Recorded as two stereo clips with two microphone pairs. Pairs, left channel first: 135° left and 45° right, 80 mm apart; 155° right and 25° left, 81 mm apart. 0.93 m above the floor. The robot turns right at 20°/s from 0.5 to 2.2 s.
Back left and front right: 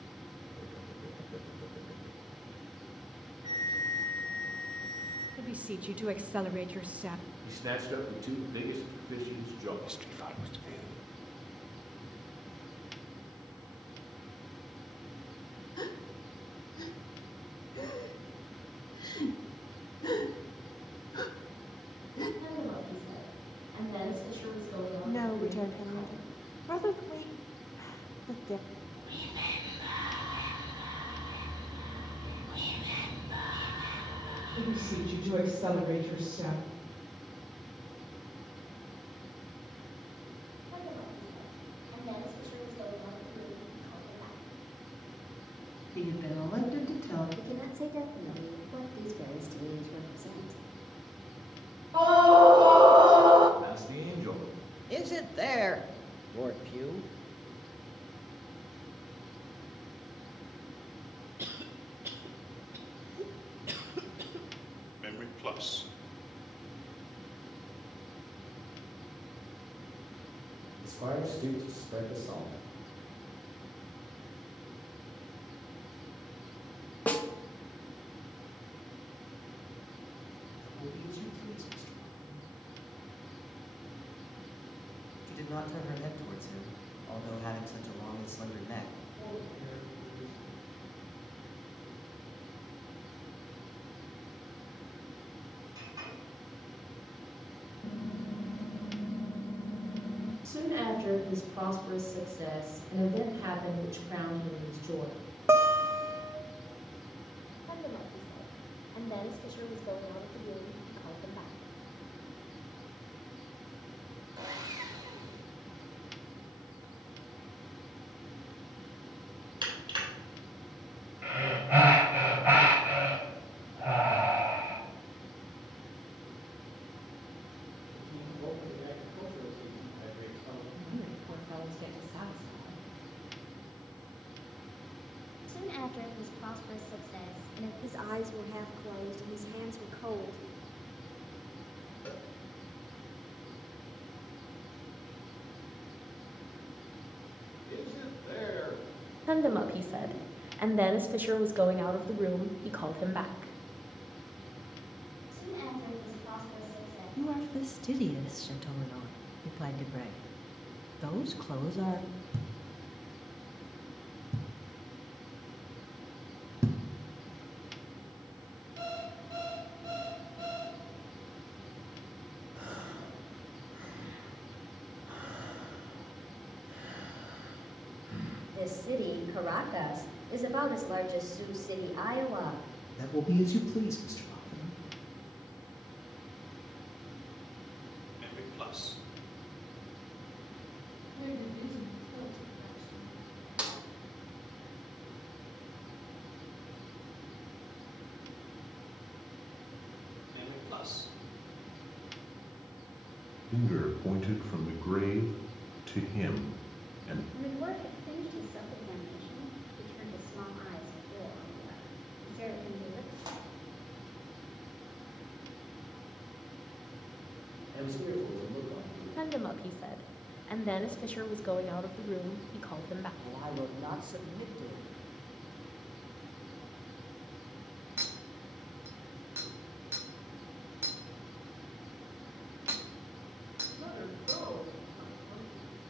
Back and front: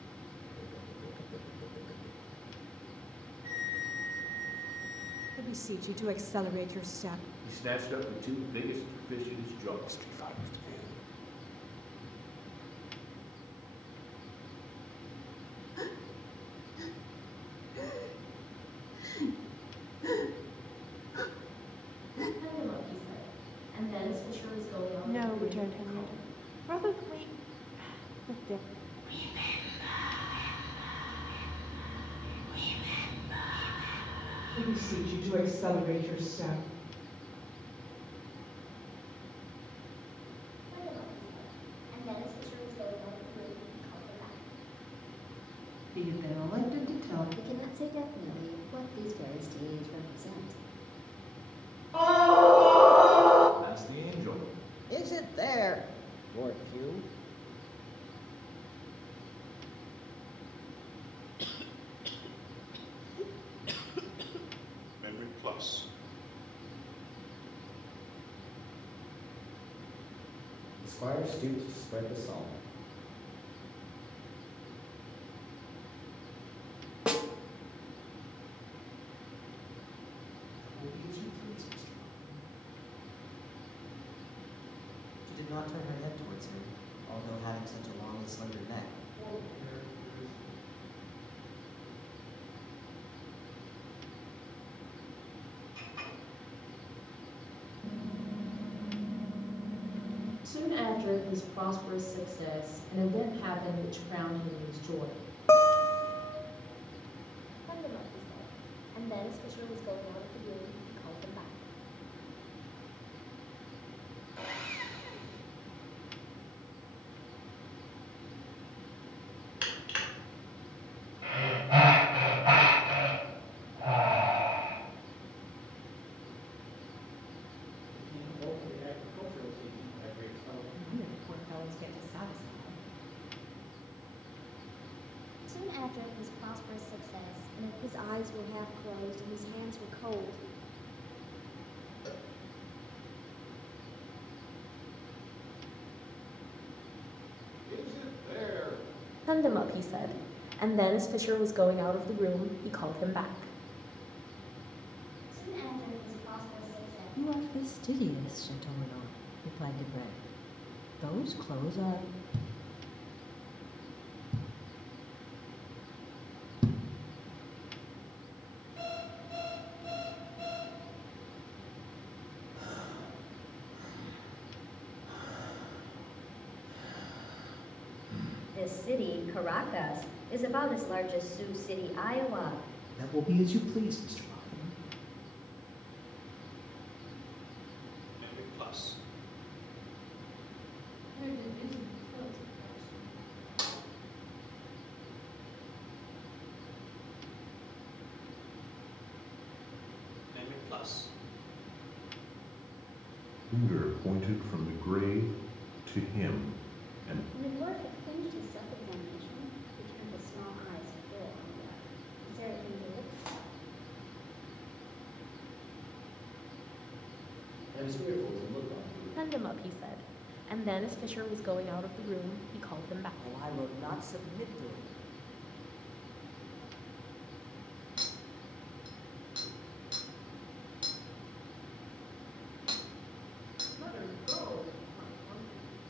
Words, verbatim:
I beseech you to accelerate your step. He snatched up the two biggest fish in his jaw. Mister Todd, Mister No, Lieutenant Henrietta. Probably the dip. I beseech you to accelerate your step. He had been elected to tell. We cannot say definitely what these various deities represent. Oh! That's the angel. Is it there, Lord Pugh? Memory Plus. The squire stooped to spread the psalm. She did not turn her head towards him, although having such a long and slender neck. Soon after his prosperous success, an event happened which crowned Henry's joy. Find them up, he said, and then as Fisher was going out of the room, he called them back. Poor fellows get dissatisfied. Soon after his prosperous success, and his eyes were half closed and his hands were cold. Is it there? Send them up, he said, and then as Fisher was going out of the room, he called him back. Soon after his prosperous success. You are fastidious, Chateau Renaud, replied Debray. Those clothes are... This city, Caracas, is about as large as Sioux City, Iowa. That will be as you please, Mister Hoffman. Memory Plus. I have been using the clothes professionally. Memory Plus. Finger pointed from the grave to him, and when Ward had finished his self-examination, he turned his small eyes full on Ward and stared at him deliberately. I was fearful to look on you. Send him up, he said, and then as Fisher was going out of the room, he called him back. Oh, I will not submit to it.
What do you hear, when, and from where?
3.4 s a flute: 25° right, 5 m
5.4 s a woman speaking: 25° left, 0.6 m
7.4 s a man speaking: 15° right, 1.4 m
9.8 s whispering: 125° right, 0.7 m
15.8 s a gasp: 160° left, 0.7 m
22.4 s a woman speaking: 45° right, 4.5 m
25.0 s a woman speaking: 90° left, 0.7 m
28.7 s whispering: 20° right, 4.5 m
34.5 s a woman speaking: 45° right, 3 m
40.7 s a woman speaking: 15° right, 4.5 m
46.0 s a woman speaking: 80° left, 2.5 m
47.4 s a woman speaking: 10° left, 2 m
51.9 s a scream: 55° right, 1.5 m
53.6 s a man speaking: 5° right, 1.4 m
54.9 s a man speaking: 135° right, 0.6 m
61.4 s a cough: 90° right, 0.5 m
65.0 s a man speaking: 50° left, 1.2 m
70.8 s a man speaking: 60° right, 2 m
77.1 s a snare drum: 85° left, 0.9 m
80.6 s a man speaking: 70° left, 2.5 m
85.3 s a man speaking: 170° right, 1.7 m
89.2 s a man speaking: 10° left, 3.5 m
95.8 s a clink: 5° right, 5.5 m
97.8 s typing on a keyboard: 115° left, 0.8 m
100.5 s a woman speaking: 10° left, 3 m
105.5 s a guitar: 100° right, 0.6 m
107.7 s a woman speaking: 170° left, 1.2 m
114.4 s sawing: 75° right, 1.5 m
119.6 s crushing: 45° right, 3.5 m
121.2 s breathing: 20° left, 3.5 m
127.9 s a man speaking: 35° right, 3 m
130.8 s a woman speaking: 20° right, 0.9 m
135.5 s a woman speaking: 60° left, 1.2 m
137.8 s a woman speaking: 5° left, 0.9 m
142.1 s a cowbell: 160° right, 0.8 m
147.7 s a man speaking: 75° left, 2 m
149.3 s a woman speaking: 15° left, 1.0 m
155.3 s a woman speaking: 10° right, 5 m
157.2 s a woman speaking: 140° right, 0.7 m
162.3 s a thud: 10° left, 0.7 m
168.8 s an alarm clock: 20° right, 5 m
172.6 s a gasp: 25° left, 2 m
178.5 s a woman speaking: 80° right, 1.5 m
183.0 s a man speaking: 95° left, 0.9 m
188.2 s a man speaking: 40° left, 2.0 m
191.2 s a woman speaking: 10° right, 4 m
193.6 s a snare drum: 30° left, 1.8 m
200.3 s a man speaking: 15° right, 5 m
203.5 s a man speaking: 50° left, 0.9 m
207.3 s a woman speaking: 30° left, 2.5 m
213.1 s tearing paper: 50° right, 2 m
217.7 s a man speaking: straight ahead, 4 m
219.2 s a woman speaking: 80° left, 0.7 m
223.2 s a man speaking: 25° right, 1.4 m
228.0 s a clink: 15° left, 1.2 m
233.8 s a woman speaking: 35° right, 2.5 m